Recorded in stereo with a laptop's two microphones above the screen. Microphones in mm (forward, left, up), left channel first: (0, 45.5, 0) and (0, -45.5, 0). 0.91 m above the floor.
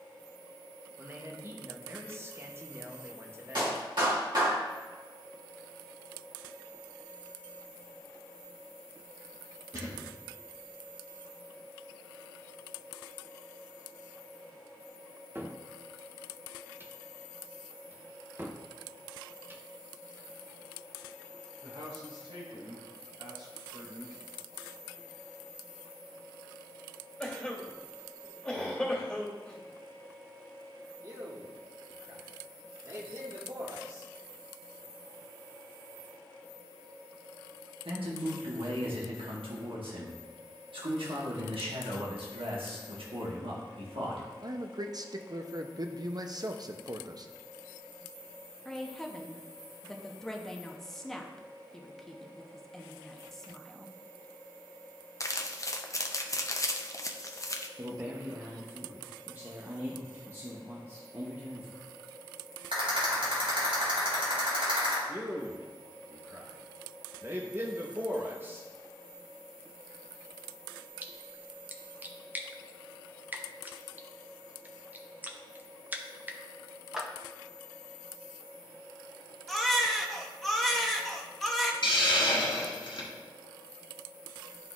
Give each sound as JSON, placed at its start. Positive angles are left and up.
{"t": 1.0, "sound": "a man speaking", "side_deg": -25, "distance_m": 0.7}
{"t": 3.5, "sound": "a clap", "side_deg": -55, "distance_m": 1.7}
{"t": 9.7, "sound": "a thud", "side_deg": -40, "distance_m": 2.5}
{"t": 15.3, "sound": "a cupboard door", "side_deg": -25, "distance_m": 0.6}
{"t": 21.6, "sound": "a man speaking", "side_deg": -70, "distance_m": 2.5}
{"t": 27.2, "sound": "a cough", "side_deg": 10, "distance_m": 2.0}
{"t": 31.0, "sound": "a man speaking", "side_deg": -35, "distance_m": 1.6}
{"t": 37.9, "sound": "a man speaking", "side_deg": -80, "distance_m": 1.3}
{"t": 44.4, "sound": "a man speaking", "side_deg": -45, "distance_m": 0.5}
{"t": 48.6, "sound": "a woman speaking", "side_deg": 5, "distance_m": 0.9}
{"t": 55.2, "sound": "crumpling", "side_deg": 40, "distance_m": 0.5}
{"t": 57.8, "sound": "a man speaking", "side_deg": -25, "distance_m": 0.6}
{"t": 62.7, "sound": "a rattle", "side_deg": -85, "distance_m": 2.5}
{"t": 65.1, "sound": "a man speaking", "side_deg": -25, "distance_m": 0.8}
{"t": 71.0, "sound": "a splash", "side_deg": -20, "distance_m": 0.6}
{"t": 76.9, "sound": "a clap", "side_deg": -5, "distance_m": 0.6}
{"t": 79.5, "sound": "a baby crying", "side_deg": 5, "distance_m": 0.7}
{"t": 81.8, "sound": "a hiss", "side_deg": 60, "distance_m": 1.5}